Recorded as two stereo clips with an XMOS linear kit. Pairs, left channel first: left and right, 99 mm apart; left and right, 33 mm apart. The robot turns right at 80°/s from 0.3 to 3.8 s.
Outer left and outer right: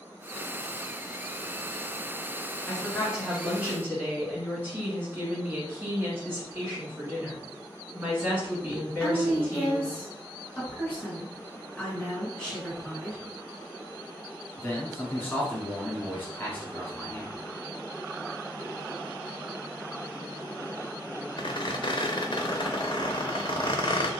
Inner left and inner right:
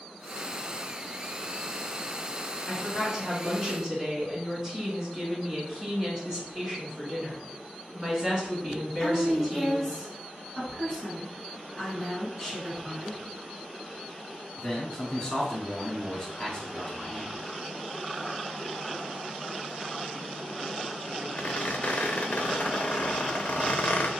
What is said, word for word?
I forgot to have luncheon today, and your tea has given me a keen anticipation for dinner. My zest would be embarrassing to you. Emily is a person, I know, she replied. Then something soft and warm and moist passed across my hand.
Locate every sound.
2.7 s a woman speaking: 5° left (ahead or behind), 1.6 m; by 10.0 s 20° right (ahead or behind), 1.6 m
9.0 s a woman speaking: 15° left (ahead or behind), 1.5 m
14.6 s a man speaking: 20° left (ahead or behind), 1.4 m
21.4 s a squeak: 55° left (ahead or behind), 0.8 m